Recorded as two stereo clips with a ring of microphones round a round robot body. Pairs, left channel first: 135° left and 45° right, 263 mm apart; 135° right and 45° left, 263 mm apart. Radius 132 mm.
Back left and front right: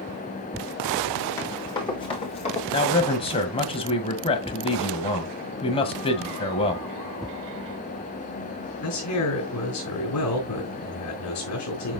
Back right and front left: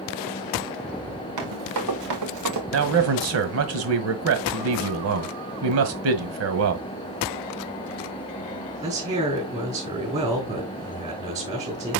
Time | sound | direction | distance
1.4 | running footsteps | 55° left | 4 m
2.7 | a man speaking | 70° left | 1.7 m
8.8 | a man speaking | 110° left | 4 m